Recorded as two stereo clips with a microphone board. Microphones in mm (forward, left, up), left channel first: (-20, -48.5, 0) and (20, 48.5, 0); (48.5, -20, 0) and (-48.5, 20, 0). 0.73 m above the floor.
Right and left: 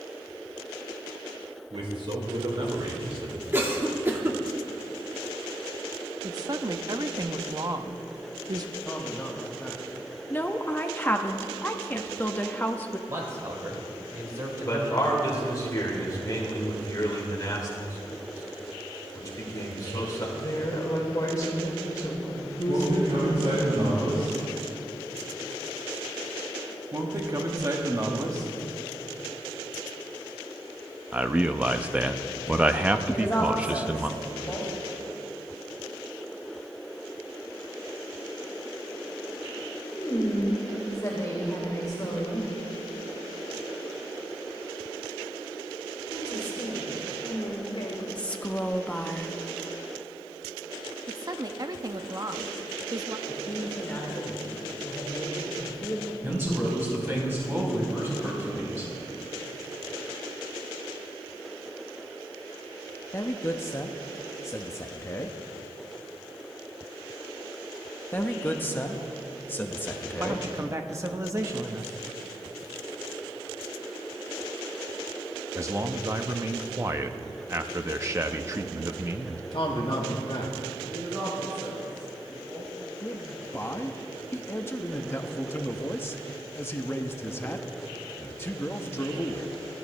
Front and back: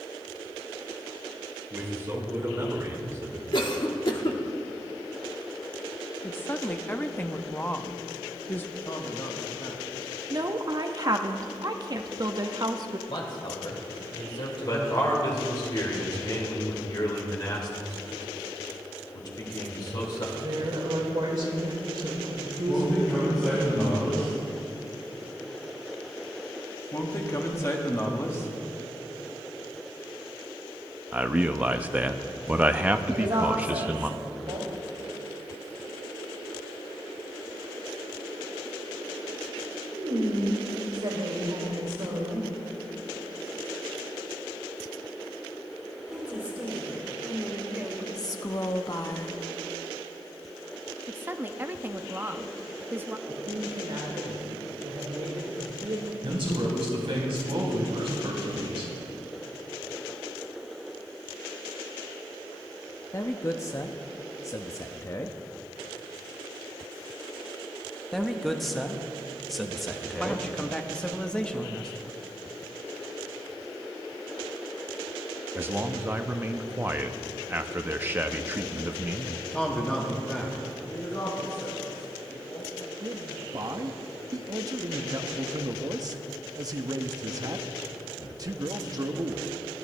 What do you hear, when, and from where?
1.7 s a man speaking: 90° left, 3 m; by 3.4 s 105° left, 2 m
3.5 s a cough: straight ahead, 1.7 m
6.2 s a woman speaking: 40° left, 0.6 m
8.8 s a man speaking: 40° right, 1.5 m
10.3 s a woman speaking: 175° right, 0.8 m
13.1 s a man speaking: 10° left, 2.5 m
14.7 s a man speaking: 60° right, 3 m
20.4 s a woman speaking: 165° right, 2.5 m
22.7 s a man speaking: 70° left, 5 m
26.9 s a man speaking: 25° left, 1.5 m
31.1 s a man speaking: 115° left, 0.5 m
33.1 s a woman speaking: straight behind, 4 m
40.0 s a woman speaking: 170° right, 3.5 m
46.1 s a woman speaking: 130° right, 2.5 m
48.1 s a woman speaking: 40° right, 0.8 m
51.1 s a woman speaking: 95° left, 0.6 m
53.3 s a man speaking: straight behind, 1.8 m
56.2 s a man speaking: 135° left, 4 m
63.1 s a man speaking: 65° right, 0.5 m
68.1 s a man speaking: 110° right, 0.8 m
70.2 s a man speaking: 50° left, 0.9 m
75.5 s a man speaking: 105° left, 0.6 m
79.5 s a man speaking: 100° right, 1.4 m
80.9 s a woman speaking: 25° left, 3.5 m
83.0 s a man speaking: 170° right, 0.7 m